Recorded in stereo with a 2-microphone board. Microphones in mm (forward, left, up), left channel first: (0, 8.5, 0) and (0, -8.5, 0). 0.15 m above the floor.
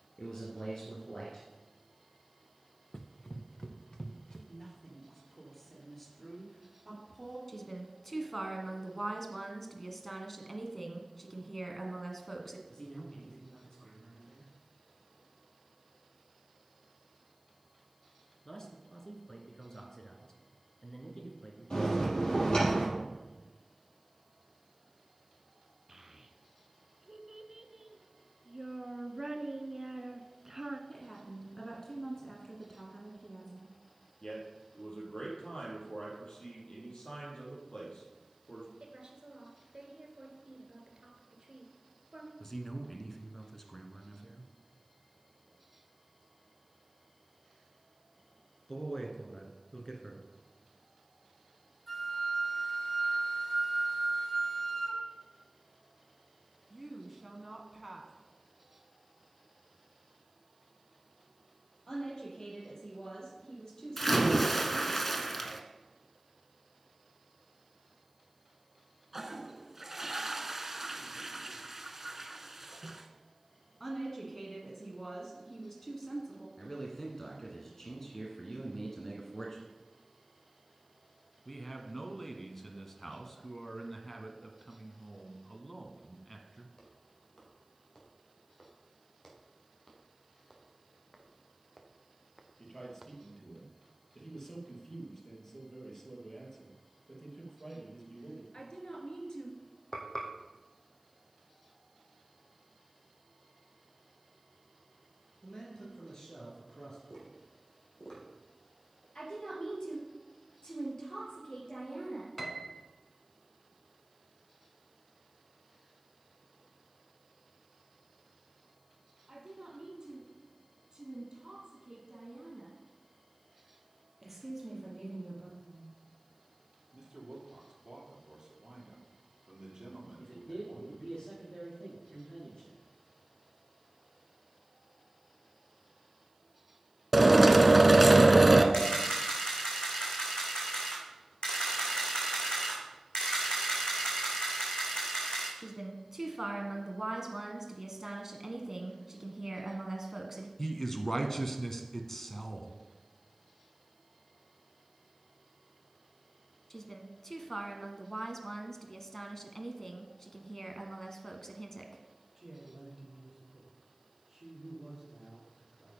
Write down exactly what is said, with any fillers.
It was ablaze with light. Nothing, of course, said Miss Broom. A poor... She's been too far among the wise ones to be astonished at anything she can hear among us folks. Does he know anything about his grandmother? Thus, the positive plate becomes oxidized, and the negative plate becomes... You're running out of time. It happened about two months after the talk on the piazza. Yet, it was a great time before I perceived any signs of the place. For it rushes along, thirty or forty feet above the top of the tree. Forming... Does he know anything about this Greyburn affair? Pull away, Conrad. You'll get hurt. You shall not pass. Uneducated as he was, he was too smart. Uneducated as he was, he was too sensible. I really think, Doctor, there's a chance here for you and me to make a fortune. We have no ladies in this house who are in the habit of coming home alone after. He tried speaking to her, but he was so confused and so very slow to answer that they took fright at his bewilderment. I did not mean to. The man took from a shelf a crossbow. I did not mean to to intoxicate Diana. I did not mean to to intoxicate Diana. Excuse me for leaving your book. Mister Wilcox bought the horse at Wynham from the gentleman. If it did, it would be a secondary thing, companionship. She's been too far among the wise ones to be astonished at anything she can hear among us folks. He is righteousness itself. She's been too far among the wise ones to be astonished at anything she can hear among us folks at Hintock. She had learned to use a book. She who was now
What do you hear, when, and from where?
0.2 s a man speaking: 45° left (ahead or behind), 2 m
2.9 s running footsteps: 50° left (ahead or behind), 0.9 m; by 4.4 s 45° left (ahead or behind), 1.9 m
4.5 s a woman speaking: 15° left (ahead or behind), 3.5 m
7.5 s a woman speaking: 10° left (ahead or behind), 1.3 m
12.7 s a man speaking: 45° left (ahead or behind), 4.5 m
18.4 s a man speaking: 30° left (ahead or behind), 1.9 m
21.7 s a bell: 65° left (ahead or behind), 5 m
25.9 s a child speaking: 30° right (ahead or behind), 1.0 m
30.9 s a woman speaking: 30° left (ahead or behind), 1.6 m
34.2 s a man speaking: 75° left (ahead or behind), 4 m
38.8 s a woman speaking: 60° right (ahead or behind), 2 m
42.4 s a man speaking: 20° left (ahead or behind), 1.4 m
48.7 s a man speaking: 40° left (ahead or behind), 1.9 m
51.9 s a flute: 20° left (ahead or behind), 4.5 m
56.7 s a woman speaking: centre (ahead or behind), 1.4 m
61.9 s a woman speaking: 40° left (ahead or behind), 4 m
64.0 s a splash: 15° left (ahead or behind), 1.0 m
69.1 s a toilet flushing: 20° right (ahead or behind), 1.0 m
73.8 s a woman speaking: 20° left (ahead or behind), 1.6 m
76.6 s a man speaking: 25° left (ahead or behind), 1.8 m
81.5 s a man speaking: 20° left (ahead or behind), 1.2 m
86.8 s footsteps: 45° left (ahead or behind), 5.5 m; by 93.2 s 20° right (ahead or behind), 1.3 m
92.6 s a man speaking: 30° left (ahead or behind), 3 m
98.5 s a woman speaking: 50° left (ahead or behind), 2 m
99.9 s frying: 55° left (ahead or behind), 2 m
105.4 s a man speaking: 45° left (ahead or behind), 2.5 m
107.1 s tapping: 50° left (ahead or behind), 4.5 m
109.2 s a woman speaking: 60° left (ahead or behind), 3.5 m
112.4 s a piano: 5° left (ahead or behind), 1.1 m
119.3 s a woman speaking: 55° right (ahead or behind), 4 m
124.2 s a woman speaking: 5° right (ahead or behind), 4.5 m
126.9 s a man speaking: 40° right (ahead or behind), 3.5 m
130.2 s a man speaking: 75° left (ahead or behind), 5.5 m
137.1 s a drill: 5° right (ahead or behind), 0.8 m
138.7 s a camera shutter: 75° left (ahead or behind), 3.5 m
145.6 s a woman speaking: 25° right (ahead or behind), 1.1 m
150.6 s a man speaking: 20° left (ahead or behind), 1.1 m
156.7 s a woman speaking: 25° left (ahead or behind), 1.1 m
162.4 s a man speaking: 15° right (ahead or behind), 4 m